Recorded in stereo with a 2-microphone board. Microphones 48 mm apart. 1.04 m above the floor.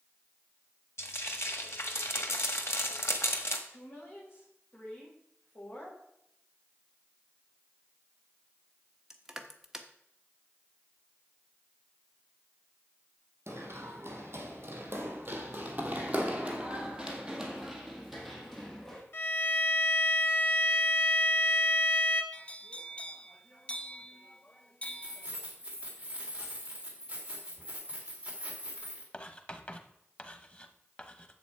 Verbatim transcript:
Two millions, three, four.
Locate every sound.
1.0 s frying: 65° left (ahead or behind), 1.6 m
3.7 s a woman speaking: 50° left (ahead or behind), 5 m
9.1 s crushing: 10° right (ahead or behind), 1.0 m
13.5 s running footsteps: 60° right (ahead or behind), 2.5 m; by 19.0 s 5° left (ahead or behind), 2.5 m
19.1 s a violin: 50° left (ahead or behind), 1.7 m
22.3 s a bell: 20° left (ahead or behind), 0.6 m
24.8 s keys jangling: 25° right (ahead or behind), 2.5 m
29.1 s writing: 30° left (ahead or behind), 1.1 m